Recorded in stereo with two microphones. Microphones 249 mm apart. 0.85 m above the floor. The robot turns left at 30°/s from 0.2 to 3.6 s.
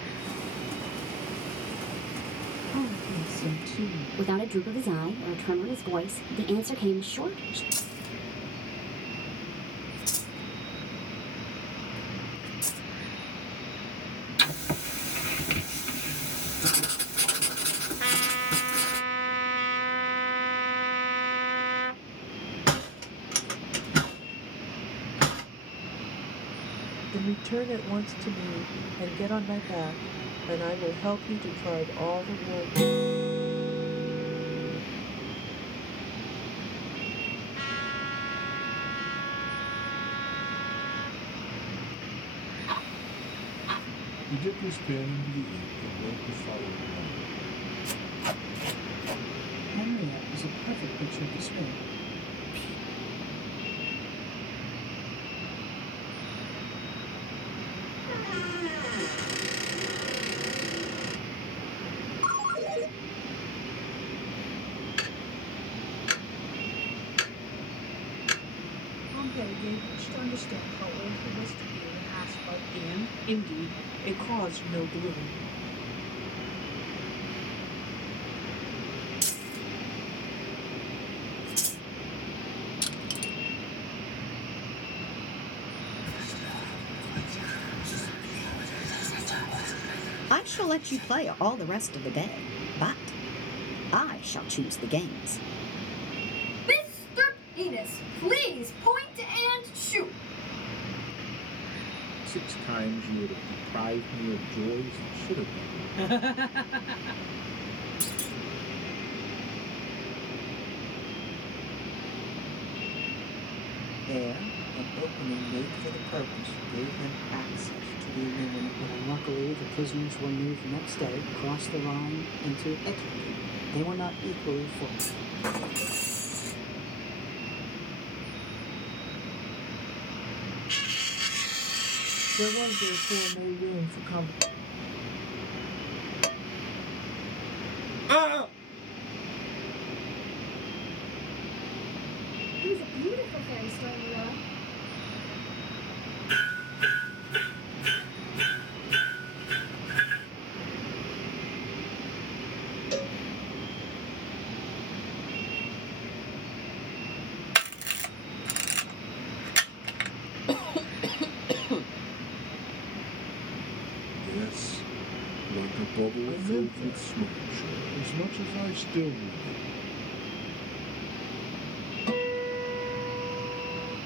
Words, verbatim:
Oh, I so too. Without a droop of his eye or a tremor in his voice, the answer came short. Then return at once to me and get on my back, and I will help you to drive all the wool. You dip your spoon into the ink and wrote the following line. Henriette is a perfect picture of despair. Pompey gave each to understand how old he was to be when asked about and, indeed, it caused no gloom. I shall let you play all the rest of the day, but I shall choose the games. Mister Enos, please point and shoot. Six times you would have deprived me of joys that should have been. There, an opening made for the purpose gave them access to the illuminate. Well, luckily, the prisoners were moved next day across the Rhine into Italy. They were not equally full. There was therefore no room for competition. Ah! It was a beautiful fairy story, Marilla. Bubble filled with smoke, as much as I still need it.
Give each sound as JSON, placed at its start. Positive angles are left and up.
{"t": 2.7, "sound": "a woman speaking", "side_deg": -30, "distance_m": 1.6}
{"t": 4.2, "sound": "a woman speaking", "side_deg": -20, "distance_m": 0.9}
{"t": 7.7, "sound": "crumpling", "side_deg": 15, "distance_m": 0.7}
{"t": 14.4, "sound": "writing", "side_deg": -45, "distance_m": 1.7}
{"t": 18.0, "sound": "a trumpet", "side_deg": -50, "distance_m": 0.5}
{"t": 22.7, "sound": "a door slam", "side_deg": -50, "distance_m": 0.9}
{"t": 27.1, "sound": "a woman speaking", "side_deg": -15, "distance_m": 0.6}
{"t": 32.8, "sound": "a guitar", "side_deg": -40, "distance_m": 0.9}
{"t": 37.5, "sound": "a trumpet", "side_deg": -55, "distance_m": 1.4}
{"t": 42.7, "sound": "ticking", "side_deg": -50, "distance_m": 1.3}
{"t": 44.3, "sound": "a man speaking", "side_deg": 30, "distance_m": 1.4}
{"t": 47.9, "sound": "tape being pulled", "side_deg": -35, "distance_m": 1.1}
{"t": 49.7, "sound": "a woman speaking", "side_deg": -45, "distance_m": 1.6}
{"t": 52.5, "sound": "whispering", "side_deg": -30, "distance_m": 0.9}
{"t": 58.1, "sound": "a squeak", "side_deg": 35, "distance_m": 1.0}
{"t": 62.2, "sound": "a ringtone", "side_deg": -45, "distance_m": 1.5}
{"t": 65.0, "sound": "ticking", "side_deg": 65, "distance_m": 0.6}
{"t": 69.1, "sound": "a woman speaking", "side_deg": -35, "distance_m": 1.1}
{"t": 72.7, "sound": "a woman speaking", "side_deg": 30, "distance_m": 1.1}
{"t": 79.2, "sound": "crumpling", "side_deg": -60, "distance_m": 1.4}
{"t": 82.8, "sound": "crushing", "side_deg": 20, "distance_m": 0.5}
{"t": 86.1, "sound": "whispering", "side_deg": 45, "distance_m": 0.5}
{"t": 90.3, "sound": "a woman speaking", "side_deg": 30, "distance_m": 0.5}
{"t": 96.7, "sound": "a shout", "side_deg": 35, "distance_m": 1.0}
{"t": 102.3, "sound": "a man speaking", "side_deg": -35, "distance_m": 0.5}
{"t": 105.9, "sound": "laughter", "side_deg": 35, "distance_m": 1.2}
{"t": 108.0, "sound": "a clunk", "side_deg": 35, "distance_m": 0.9}
{"t": 114.1, "sound": "a woman speaking", "side_deg": 25, "distance_m": 1.2}
{"t": 118.8, "sound": "a man speaking", "side_deg": 20, "distance_m": 0.8}
{"t": 125.0, "sound": "a clunk", "side_deg": 10, "distance_m": 0.6}
{"t": 130.7, "sound": "cutlery clinking", "side_deg": 40, "distance_m": 0.8}
{"t": 132.3, "sound": "a woman speaking", "side_deg": -60, "distance_m": 1.0}
{"t": 134.4, "sound": "dishes clattering", "side_deg": 35, "distance_m": 1.0}
{"t": 138.1, "sound": "a scream", "side_deg": -50, "distance_m": 0.9}
{"t": 142.6, "sound": "a woman speaking", "side_deg": -45, "distance_m": 1.1}
{"t": 146.3, "sound": "hammering", "side_deg": -55, "distance_m": 1.6}
{"t": 152.9, "sound": "a cowbell", "side_deg": -65, "distance_m": 1.4}
{"t": 157.6, "sound": "a camera shutter", "side_deg": -45, "distance_m": 0.5}
{"t": 160.5, "sound": "a cough", "side_deg": 20, "distance_m": 0.5}
{"t": 164.2, "sound": "a man speaking", "side_deg": -55, "distance_m": 0.7}
{"t": 166.3, "sound": "a man speaking", "side_deg": -30, "distance_m": 0.6}
{"t": 172.1, "sound": "a guitar", "side_deg": -60, "distance_m": 1.4}